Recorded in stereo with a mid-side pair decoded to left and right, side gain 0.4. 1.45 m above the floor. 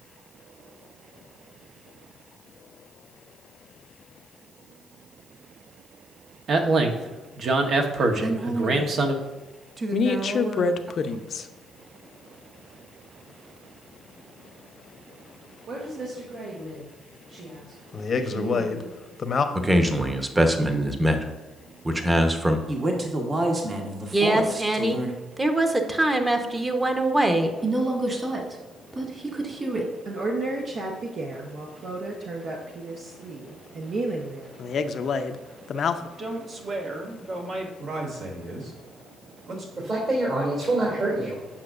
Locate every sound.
6.5 s a man speaking: 60° right, 1.2 m
8.2 s a woman speaking: 30° right, 0.8 m
9.9 s a woman speaking: 55° left, 0.7 m
15.7 s a woman speaking: 70° right, 2 m
17.9 s a man speaking: 50° left, 0.8 m
19.6 s a man speaking: 15° right, 1.1 m
22.7 s a man speaking: 35° right, 1.2 m
24.1 s a woman speaking: 20° right, 1.1 m
27.6 s a woman speaking: 25° right, 2 m
30.1 s a woman speaking: 60° right, 1.0 m
34.6 s a man speaking: 60° left, 0.6 m
36.2 s a woman speaking: 50° right, 1.8 m
37.8 s a man speaking: 70° right, 3 m
39.8 s a man speaking: 45° right, 2.5 m